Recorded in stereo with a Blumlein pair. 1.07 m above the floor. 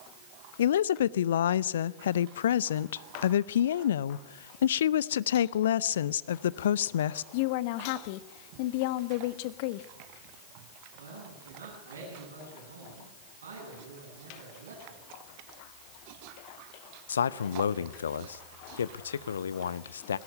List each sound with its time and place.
0.6 s a woman speaking: 60° left, 0.5 m
7.3 s a woman speaking: 50° left, 1.2 m
11.0 s a man speaking: 65° right, 9.5 m
17.1 s a man speaking: 70° left, 0.7 m